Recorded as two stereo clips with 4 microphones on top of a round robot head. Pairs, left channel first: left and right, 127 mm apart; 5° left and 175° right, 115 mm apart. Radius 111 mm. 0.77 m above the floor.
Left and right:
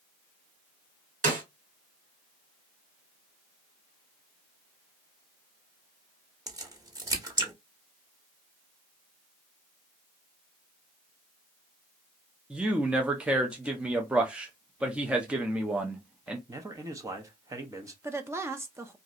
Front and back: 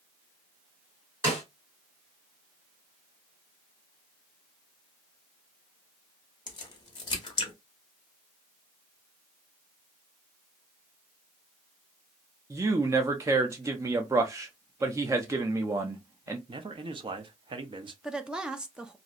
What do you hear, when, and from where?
1.2 s a snare drum: 100° right, 1.9 m
6.5 s a crack: 35° right, 1.1 m
12.5 s a man speaking: 160° right, 0.7 m
16.5 s a man speaking: 145° right, 0.7 m
18.0 s a woman speaking: 105° right, 0.6 m